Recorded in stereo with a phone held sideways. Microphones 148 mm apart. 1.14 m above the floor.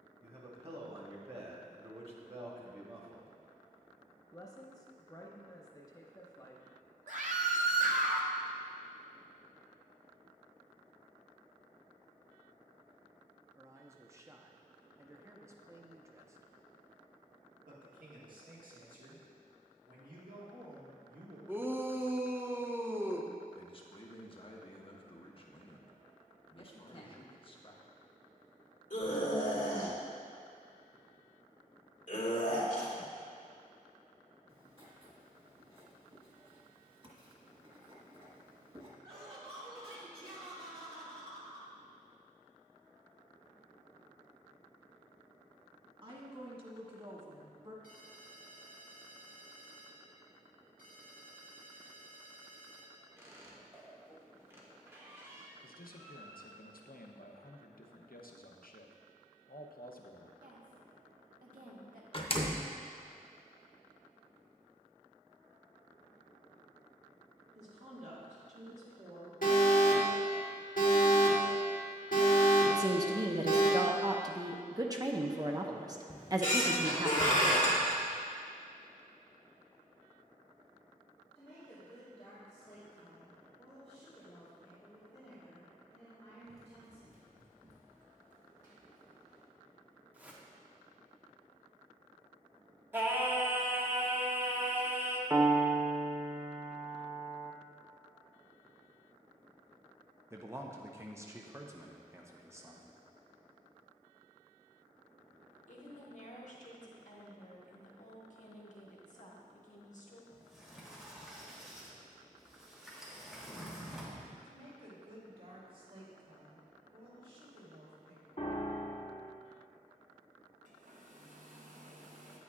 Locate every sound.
0.2 s a man speaking: 40° right (ahead or behind), 1.4 m
4.3 s a woman speaking: 25° left (ahead or behind), 0.7 m
7.1 s a scream: 60° right (ahead or behind), 0.8 m
13.6 s a man speaking: 20° right (ahead or behind), 0.6 m
17.7 s a man speaking: 70° right (ahead or behind), 1.5 m
21.5 s a shout: 15° right (ahead or behind), 0.7 m
23.6 s a man speaking: 40° left (ahead or behind), 0.9 m
26.6 s a man speaking: 40° left (ahead or behind), 1.2 m
28.9 s a scream: 60° left (ahead or behind), 1.8 m
34.5 s writing: 40° right (ahead or behind), 1.2 m
39.0 s laughter: 40° right (ahead or behind), 2.5 m
46.0 s a woman speaking: 35° right (ahead or behind), 1.3 m
47.8 s a ringtone: 70° left (ahead or behind), 1.7 m
53.2 s a squeak: 15° right (ahead or behind), 1.1 m
55.6 s a man speaking: 85° left, 0.7 m
60.4 s a woman speaking: 70° right (ahead or behind), 1.5 m
62.1 s a door slam: 40° left (ahead or behind), 0.6 m
67.5 s a woman speaking: 55° right (ahead or behind), 1.9 m
69.4 s an alarm: 75° left (ahead or behind), 1.7 m
72.7 s a woman speaking: 25° right (ahead or behind), 0.7 m
76.1 s a squeak: 65° left (ahead or behind), 2.5 m
81.3 s a woman speaking: 20° left (ahead or behind), 3 m
86.4 s running footsteps: 45° right (ahead or behind), 2 m; by 89.5 s 50° right (ahead or behind), 3.5 m
90.1 s a whoosh: 10° right (ahead or behind), 0.9 m
92.9 s singing: 15° right (ahead or behind), 0.9 m
95.3 s a piano: 20° right (ahead or behind), 0.5 m
100.3 s a man speaking: 20° right (ahead or behind), 0.6 m
105.7 s a woman speaking: 60° left (ahead or behind), 1.2 m
110.3 s a sliding door: 5° right (ahead or behind), 1.3 m
114.4 s a woman speaking: 75° right (ahead or behind), 2.5 m
118.4 s a piano: 45° left (ahead or behind), 0.7 m
120.7 s a hair dryer: 60° right (ahead or behind), 0.8 m